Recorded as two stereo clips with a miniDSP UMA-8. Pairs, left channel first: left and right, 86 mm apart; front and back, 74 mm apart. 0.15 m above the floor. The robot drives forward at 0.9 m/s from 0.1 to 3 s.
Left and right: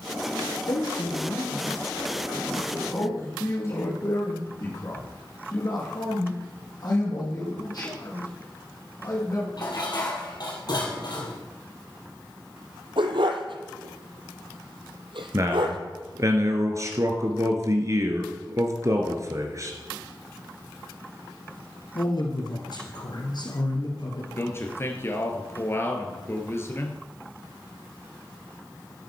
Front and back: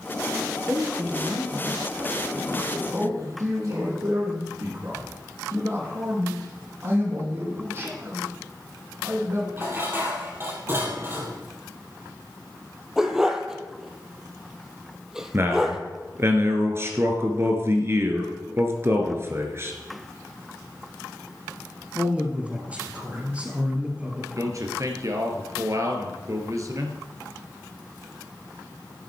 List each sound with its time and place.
0.7 s a woman speaking: 120° left, 3.5 m; by 3.9 s 145° left, 4.5 m
2.9 s a man speaking: 135° left, 4.5 m; by 9.5 s 140° left, 4.5 m
9.6 s dishes clattering: 125° left, 3.5 m
13.0 s a dog barking: 100° right, 1.3 m
15.3 s a man speaking: 135° right, 1.9 m
21.9 s a man speaking: 110° left, 2.5 m
24.4 s a man speaking: 145° left, 2.5 m